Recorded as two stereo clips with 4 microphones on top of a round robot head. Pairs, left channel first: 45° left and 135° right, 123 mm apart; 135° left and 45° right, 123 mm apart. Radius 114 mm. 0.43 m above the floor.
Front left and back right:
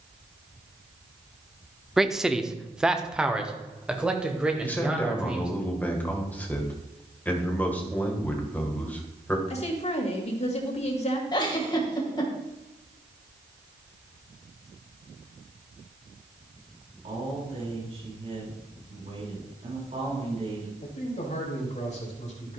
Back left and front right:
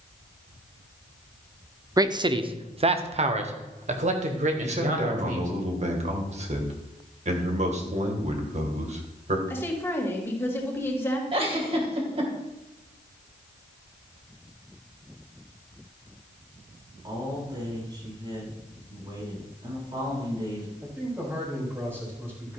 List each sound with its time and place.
2.0 s a man speaking: 50° right, 0.8 m; by 5.5 s 55° right, 2.5 m
4.6 s a man speaking: 30° right, 2 m
9.5 s a woman speaking: 65° left, 2.5 m
11.3 s a giggle: 10° right, 2.5 m
17.0 s a man speaking: 100° right, 4.5 m
20.8 s a man speaking: 25° left, 3 m